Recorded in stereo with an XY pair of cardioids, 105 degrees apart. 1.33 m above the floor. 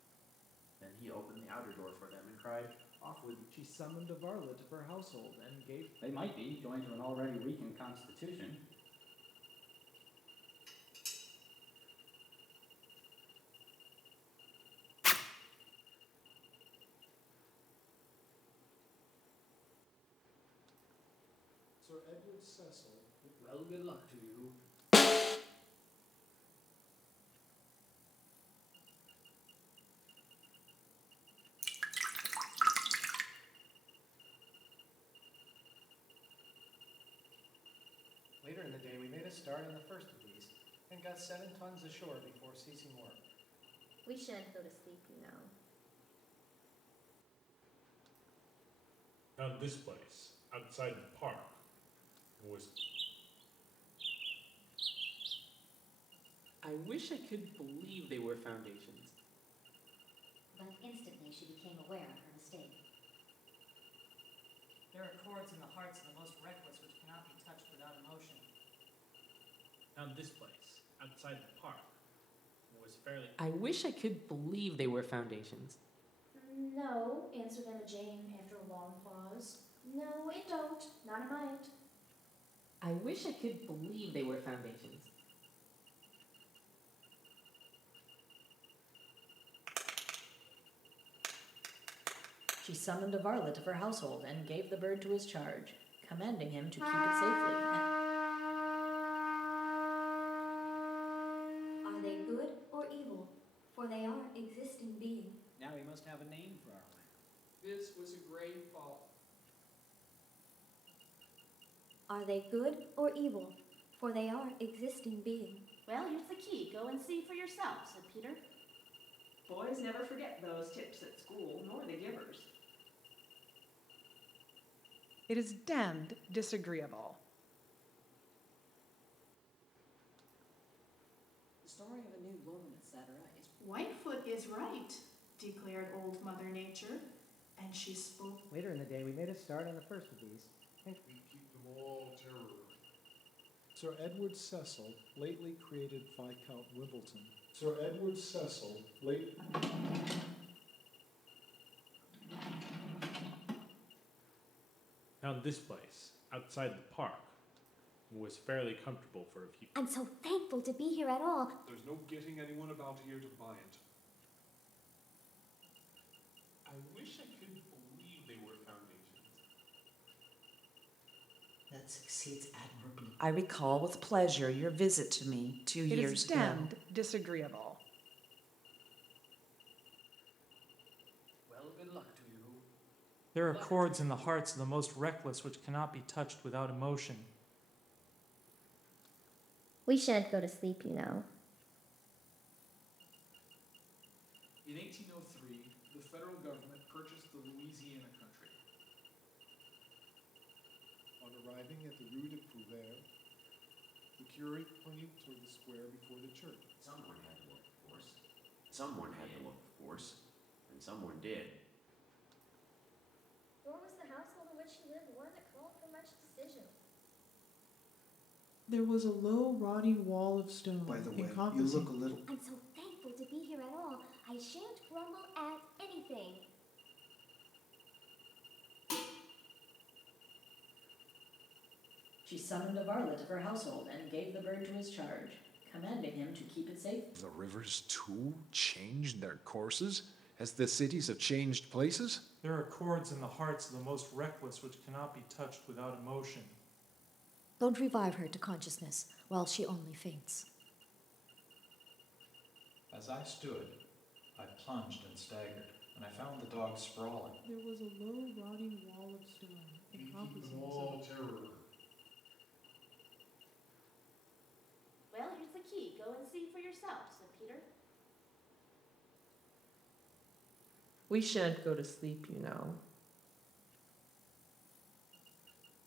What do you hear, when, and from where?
0.8 s a man speaking: 5° left, 2.5 m; by 3.4 s 80° left, 3.5 m
3.5 s a man speaking: 65° left, 0.8 m
6.0 s a man speaking: 10° left, 1.8 m
10.7 s dishes clattering: 20° left, 5.5 m
15.0 s a zipper: 35° left, 0.8 m
21.8 s a man speaking: 40° left, 4 m
23.4 s a man speaking: 20° left, 3 m
24.9 s a snare drum: 20° left, 0.7 m
31.6 s dripping: 30° right, 0.8 m
38.4 s a man speaking: 5° right, 4 m
44.1 s a woman speaking: 30° right, 2.5 m
49.4 s a man speaking: 60° right, 2.5 m
52.8 s a bird: 35° right, 0.6 m
56.6 s a man speaking: 40° right, 2 m
60.5 s a woman speaking: 50° left, 7 m
64.9 s a man speaking: 40° left, 6 m
70.0 s a man speaking: 65° right, 2.5 m
73.4 s a man speaking: 10° right, 0.9 m
76.3 s a woman speaking: straight ahead, 3.5 m
82.8 s a man speaking: 10° right, 1.7 m
89.7 s tapping: 70° right, 1.1 m
92.6 s a man speaking: 30° right, 1.3 m
96.8 s a trumpet: 30° left, 3 m
101.8 s a woman speaking: 65° left, 3.5 m
105.6 s a man speaking: 10° left, 1.9 m
107.6 s a woman speaking: 40° left, 3.5 m
112.1 s a woman speaking: 30° right, 1.3 m
115.9 s a woman speaking: 40° right, 2.5 m
119.5 s a woman speaking: 65° left, 2.5 m
125.3 s a woman speaking: straight ahead, 0.6 m
131.6 s a woman speaking: 5° left, 6.5 m
133.6 s a woman speaking: 55° left, 3.5 m
138.5 s a man speaking: 45° left, 0.8 m
141.1 s a man speaking: 70° left, 3 m
143.8 s a man speaking: 30° left, 1.1 m
147.5 s a man speaking: 50° left, 5 m
149.4 s a drawer: straight ahead, 1.4 m
155.2 s a man speaking: straight ahead, 0.7 m
159.8 s a woman speaking: 10° left, 1.0 m
161.7 s a man speaking: 20° right, 3 m
166.7 s a man speaking: 10° right, 4.5 m
171.7 s a woman speaking: 15° left, 5 m
173.2 s a woman speaking: 25° right, 0.9 m
175.9 s a woman speaking: 60° right, 0.6 m
181.5 s a man speaking: 30° right, 3 m
183.3 s a man speaking: 15° right, 0.7 m
189.9 s a woman speaking: 25° right, 0.5 m
194.7 s a man speaking: 20° left, 2.5 m
201.2 s a man speaking: 5° right, 1.8 m
206.8 s a man speaking: 55° left, 5 m
208.7 s a man speaking: 35° right, 2.0 m
213.6 s a woman speaking: 10° right, 5.5 m
218.7 s a woman speaking: 65° left, 1.1 m
220.9 s a man speaking: 30° left, 1.9 m
222.3 s a woman speaking: 10° right, 2 m
228.9 s dishes clattering: 70° left, 6 m
232.3 s a man speaking: 50° left, 2.5 m
237.2 s a man speaking: 50° right, 0.5 m
242.4 s a man speaking: 35° right, 1.3 m
247.6 s a woman speaking: 5° right, 0.6 m
252.9 s a man speaking: 20° left, 4.5 m
257.4 s a woman speaking: 10° right, 1.4 m
259.9 s a man speaking: 60° left, 5.5 m
265.1 s a woman speaking: 15° left, 3.5 m
271.1 s a woman speaking: 40° right, 1.2 m